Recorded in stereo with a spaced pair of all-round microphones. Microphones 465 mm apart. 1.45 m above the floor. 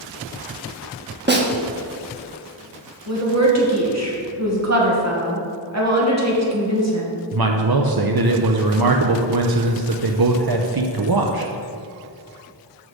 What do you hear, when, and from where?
1.3 s a snare drum: 20° right (ahead or behind), 1.1 m
3.1 s a woman speaking: 35° right (ahead or behind), 1.8 m
7.3 s a man speaking: 50° right (ahead or behind), 0.6 m